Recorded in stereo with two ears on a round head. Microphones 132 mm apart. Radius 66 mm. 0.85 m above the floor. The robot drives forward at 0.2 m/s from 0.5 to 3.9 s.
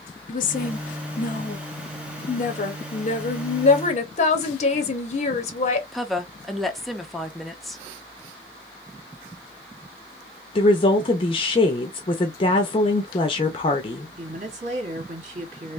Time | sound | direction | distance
0.3 | a woman speaking | 60° left (ahead or behind) | 1.0 m
5.9 | a woman speaking | centre (ahead or behind) | 0.7 m
10.6 | a woman speaking | 35° left (ahead or behind) | 0.7 m
14.2 | a woman speaking | 50° right (ahead or behind) | 1.7 m